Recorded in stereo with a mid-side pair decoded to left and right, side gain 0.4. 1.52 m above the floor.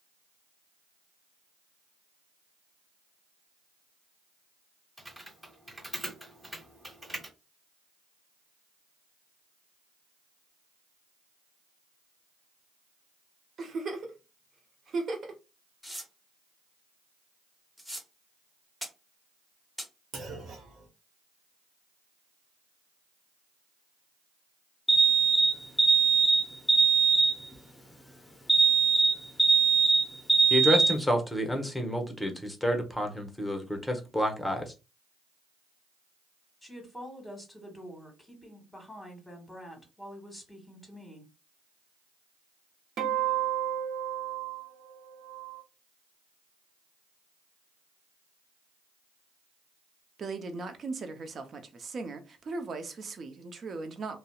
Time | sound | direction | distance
5.0 | typing on a keyboard | 15° right | 1.4 m
13.6 | a giggle | 55° right | 0.8 m
15.8 | tearing paper | straight ahead | 1.1 m
20.1 | a clunk | 70° right | 0.9 m
24.9 | an alarm | 20° left | 0.6 m
30.5 | a man speaking | 5° left | 0.9 m
36.6 | a woman speaking | 10° left | 1.5 m
43.0 | a guitar | 60° right | 0.7 m
50.2 | a woman speaking | 50° right | 0.6 m